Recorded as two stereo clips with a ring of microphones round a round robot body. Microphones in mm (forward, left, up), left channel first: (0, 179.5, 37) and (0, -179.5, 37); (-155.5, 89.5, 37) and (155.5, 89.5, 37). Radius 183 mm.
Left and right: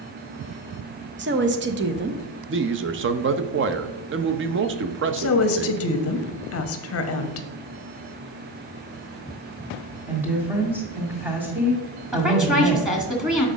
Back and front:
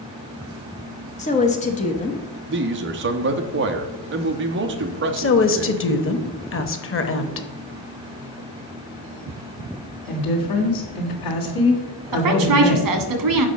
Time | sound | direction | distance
1.2 | a woman speaking | 125° right | 0.9 m
2.5 | a man speaking | 40° right | 0.7 m
5.2 | a woman speaking | 135° left | 1.1 m
10.1 | a woman speaking | 175° right | 2.0 m
12.1 | a woman speaking | straight ahead | 1.7 m